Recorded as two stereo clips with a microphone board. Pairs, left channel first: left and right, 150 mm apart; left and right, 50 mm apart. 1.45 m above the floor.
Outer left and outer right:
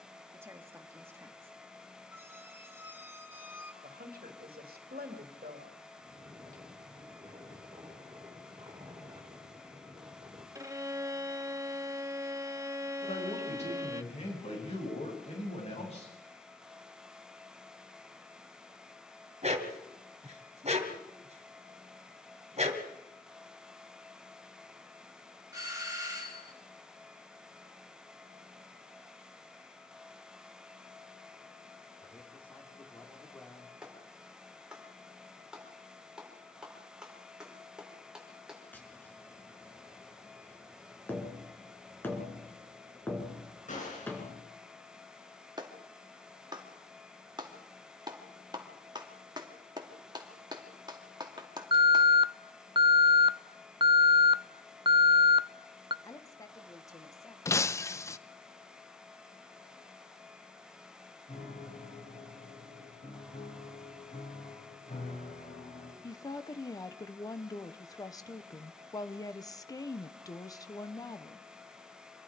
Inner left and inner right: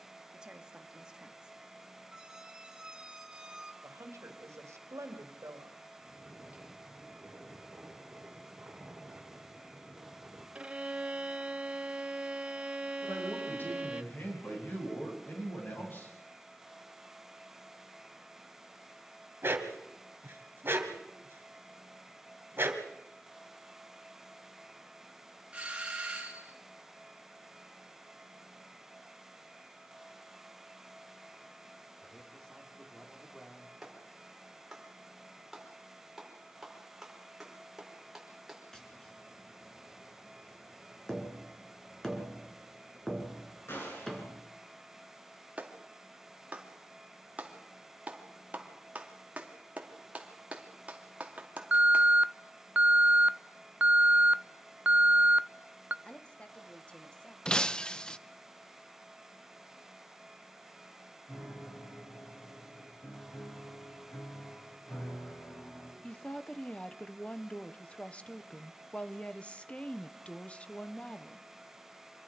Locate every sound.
0.3 s a woman speaking: 15° right (ahead or behind), 2.0 m
2.1 s a squeak: 15° right (ahead or behind), 1.4 m
3.8 s a woman speaking: 85° right, 3 m
6.0 s snoring: 25° right (ahead or behind), 4.5 m
10.6 s a violin: 20° right (ahead or behind), 0.7 m
13.0 s a man speaking: 45° left (ahead or behind), 8.5 m
19.4 s a dog barking: 45° right (ahead or behind), 2 m
25.5 s a doorbell: 25° right (ahead or behind), 3.5 m
32.0 s a man speaking: 10° left (ahead or behind), 4 m
33.8 s a clap: 5° right (ahead or behind), 5 m
38.7 s tapping: 10° left (ahead or behind), 4.5 m
43.7 s a gunshot: 55° left (ahead or behind), 6.5 m
45.6 s a clap: 30° right (ahead or behind), 2.5 m
51.7 s an alarm: 30° right (ahead or behind), 0.6 m
56.0 s a woman speaking: 20° left (ahead or behind), 1.6 m
57.5 s breaking glass: 20° left (ahead or behind), 0.5 m
61.3 s a piano: 60° left (ahead or behind), 5.5 m
66.0 s a woman speaking: 25° left (ahead or behind), 1.1 m